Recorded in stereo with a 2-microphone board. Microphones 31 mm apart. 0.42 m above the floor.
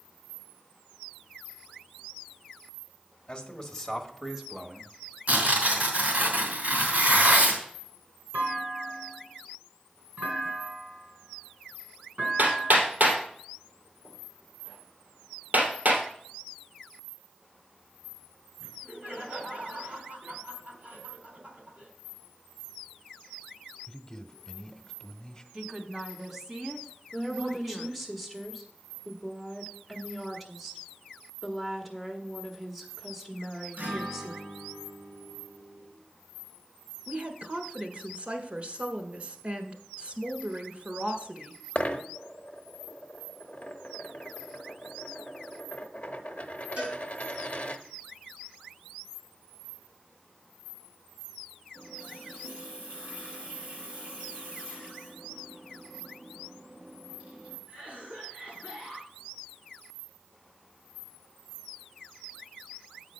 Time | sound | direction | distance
3.3 | a man speaking | 30° left (ahead or behind) | 1.5 m
5.3 | tearing paper | 55° right (ahead or behind) | 3 m
8.3 | a clunk | 70° right (ahead or behind) | 4 m
12.4 | hammering | 55° right (ahead or behind) | 2.5 m
18.6 | laughter | 50° right (ahead or behind) | 3 m
23.9 | a man speaking | 25° left (ahead or behind) | 0.9 m
25.5 | a woman speaking | 10° right (ahead or behind) | 2 m
27.1 | a woman speaking | 5° left (ahead or behind) | 1.5 m
33.8 | a guitar | 60° right (ahead or behind) | 3.5 m
37.1 | a woman speaking | 40° right (ahead or behind) | 1.2 m
41.8 | a dropped coin | 55° left (ahead or behind) | 0.8 m
46.8 | a cowbell | 30° right (ahead or behind) | 6 m
51.8 | a running tap | 20° right (ahead or behind) | 5.5 m
57.7 | a cough | 25° right (ahead or behind) | 4.5 m